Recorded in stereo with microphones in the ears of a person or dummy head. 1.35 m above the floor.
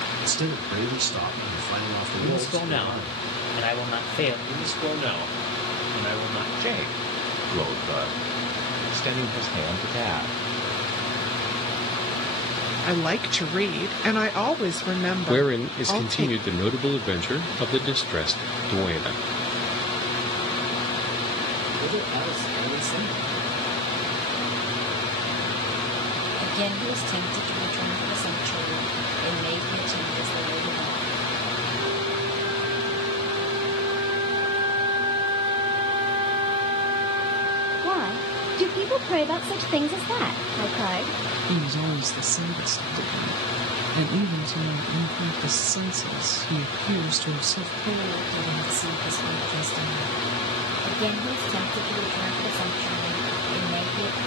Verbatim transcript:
Instead of bravely stopping and fighting off the wolves... You must go now, and I will not fail. You must go now, and I will not shake, glowed Bud, extending his hand to Dad. I like to read, and I always remember... Wherein is I'll continued take... the notable adventure of the distressed duenna. Little Alice always said. Again he was tempted to return to the sanctuary and made the attempt as the Lord of all. Why? Do people pray about such things as that? I cried. He was always the safest of the group, and even to my unpracticed senses, he appears to have self-pity to see his heart just in. Again he was tempted to return to the sanctuary and make the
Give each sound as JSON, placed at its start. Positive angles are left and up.
{"t": 0.2, "sound": "a man speaking", "side_deg": -80, "distance_m": 1.6}
{"t": 2.2, "sound": "a man speaking", "side_deg": 40, "distance_m": 1.5}
{"t": 4.5, "sound": "a man speaking", "side_deg": -35, "distance_m": 2.5}
{"t": 6.6, "sound": "a man speaking", "side_deg": -15, "distance_m": 1.2}
{"t": 12.9, "sound": "a woman speaking", "side_deg": 5, "distance_m": 0.7}
{"t": 15.3, "sound": "a man speaking", "side_deg": 5, "distance_m": 0.8}
{"t": 21.8, "sound": "a man speaking", "side_deg": -35, "distance_m": 2.5}
{"t": 26.4, "sound": "a woman speaking", "side_deg": -40, "distance_m": 2.5}
{"t": 31.8, "sound": "a flute", "side_deg": -30, "distance_m": 1.3}
{"t": 37.8, "sound": "a woman speaking", "side_deg": -10, "distance_m": 0.8}
{"t": 41.5, "sound": "a woman speaking", "side_deg": -65, "distance_m": 1.1}
{"t": 47.9, "sound": "a woman speaking", "side_deg": -75, "distance_m": 1.5}
{"t": 50.8, "sound": "a woman speaking", "side_deg": -10, "distance_m": 1.7}